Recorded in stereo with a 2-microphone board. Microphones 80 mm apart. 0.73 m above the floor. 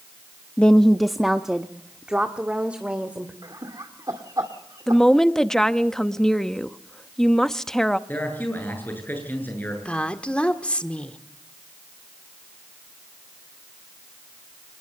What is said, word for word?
Then he dismounted, dropped Roan's reins, and... The moment the dragon comes near you, you must tear up. There are few acts which Christians in Europe... God loves me.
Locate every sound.
0.6 s a woman speaking: 15° left (ahead or behind), 0.5 m; by 3.3 s 15° right (ahead or behind), 2 m
3.4 s laughter: 50° right (ahead or behind), 2 m
4.9 s a woman speaking: 5° left (ahead or behind), 0.8 m
8.1 s a man speaking: 20° left (ahead or behind), 9 m
9.8 s a woman speaking: 15° left (ahead or behind), 1.7 m